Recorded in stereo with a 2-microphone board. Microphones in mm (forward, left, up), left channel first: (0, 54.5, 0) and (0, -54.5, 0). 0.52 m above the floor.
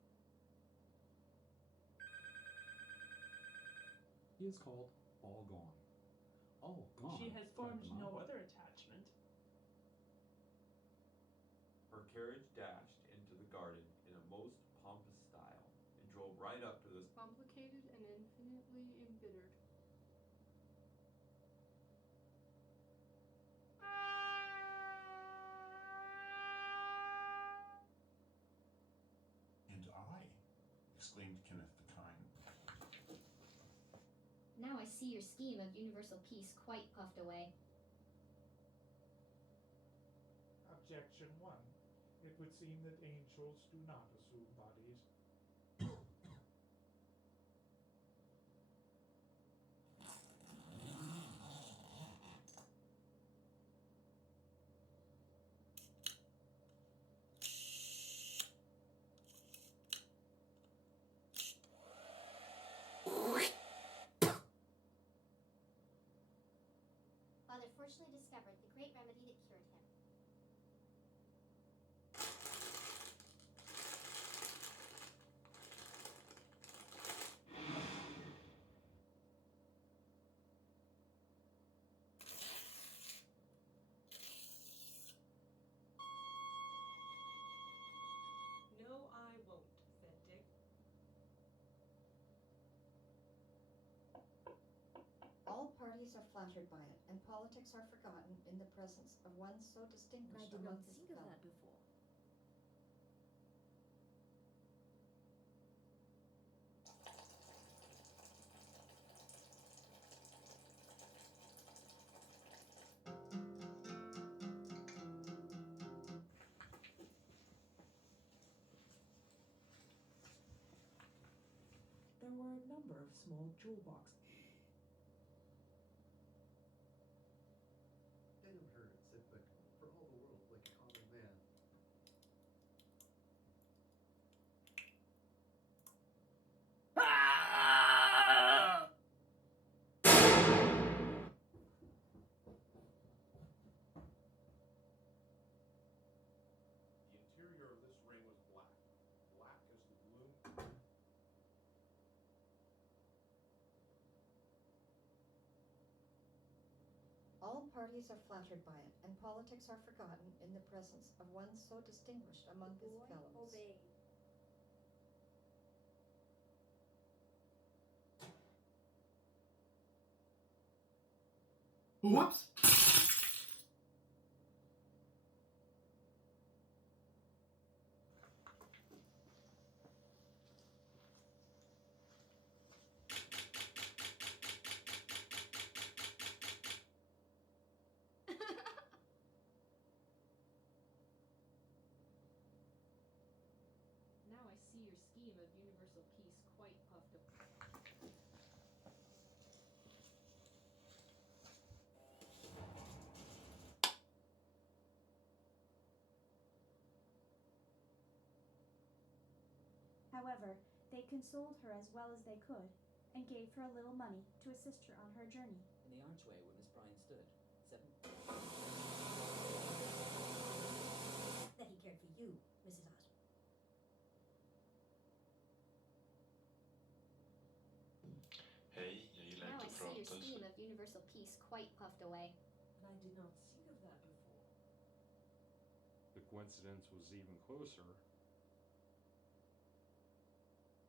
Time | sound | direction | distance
2.0 | a phone ringing | 20° left (ahead or behind) | 2 m
4.4 | a man speaking | 35° left (ahead or behind) | 0.8 m
7.1 | a woman speaking | 35° left (ahead or behind) | 1.5 m
11.9 | a man speaking | 20° left (ahead or behind) | 2.5 m
17.2 | a woman speaking | 15° left (ahead or behind) | 1.2 m
23.8 | a trumpet | 20° left (ahead or behind) | 2.5 m
29.7 | a man speaking | 70° left (ahead or behind) | 2.5 m
32.4 | footsteps | 60° right (ahead or behind) | 1.0 m
34.6 | a woman speaking | 45° left (ahead or behind) | 2 m
40.6 | a man speaking | 55° left (ahead or behind) | 1.4 m
45.8 | a cough | 5° left (ahead or behind) | 0.9 m
49.9 | a zipper | 65° right (ahead or behind) | 1.4 m
55.8 | a camera shutter | 75° right (ahead or behind) | 0.5 m
61.6 | a hair dryer | 60° right (ahead or behind) | 0.5 m
63.1 | throat clearing | 5° right (ahead or behind) | 0.5 m
67.5 | a woman speaking | 40° left (ahead or behind) | 2.5 m
72.1 | crumpling | 25° left (ahead or behind) | 0.8 m
77.5 | a whoosh | 85° left | 1.2 m
82.2 | tearing paper | 70° left (ahead or behind) | 0.5 m
86.0 | a violin | 50° left (ahead or behind) | 3 m
88.7 | a woman speaking | 60° left (ahead or behind) | 3.5 m
94.1 | knocking | 45° right (ahead or behind) | 1.8 m
95.5 | a woman speaking | 40° left (ahead or behind) | 2 m
100.3 | a woman speaking | centre (ahead or behind) | 0.7 m
106.8 | boiling | 65° left (ahead or behind) | 1.5 m
113.0 | a guitar | centre (ahead or behind) | 1.2 m
116.3 | footsteps | 65° left (ahead or behind) | 1.9 m
122.2 | a woman speaking | 20° left (ahead or behind) | 1.8 m
124.2 | whispering | 25° right (ahead or behind) | 0.8 m
128.4 | a man speaking | 60° left (ahead or behind) | 3.5 m
130.7 | crushing | 85° left | 0.6 m
137.0 | a scream | 15° right (ahead or behind) | 0.6 m
140.0 | a door slam | 15° left (ahead or behind) | 0.7 m
141.5 | footsteps | 20° left (ahead or behind) | 1.4 m
147.1 | a man speaking | 55° left (ahead or behind) | 1.6 m
150.4 | a door slam | 20° left (ahead or behind) | 1.8 m
157.4 | a woman speaking | 35° right (ahead or behind) | 1.7 m
162.7 | a woman speaking | 5° left (ahead or behind) | 1.1 m
168.2 | a microwave | 50° left (ahead or behind) | 1.6 m
172.0 | breaking glass | 20° left (ahead or behind) | 0.9 m
178.1 | footsteps | 55° right (ahead or behind) | 1.6 m
183.1 | a camera shutter | 15° left (ahead or behind) | 3 m
188.3 | laughter | 5° left (ahead or behind) | 1.0 m
194.2 | a woman speaking | 55° left (ahead or behind) | 2.5 m
197.3 | footsteps | 5° left (ahead or behind) | 2 m
201.9 | an explosion | 70° left (ahead or behind) | 1.7 m
203.8 | a clap | centre (ahead or behind) | 0.6 m
210.1 | a woman speaking | 25° left (ahead or behind) | 0.7 m
215.8 | a man speaking | 40° right (ahead or behind) | 1.4 m
218.0 | a hair dryer | 45° right (ahead or behind) | 1.1 m
221.6 | a woman speaking | 35° left (ahead or behind) | 1.6 m
228.0 | singing | 5° right (ahead or behind) | 1.9 m
229.4 | a woman speaking | 30° left (ahead or behind) | 1.0 m
232.8 | a woman speaking | 55° left (ahead or behind) | 2.5 m
236.2 | a man speaking | 15° right (ahead or behind) | 0.6 m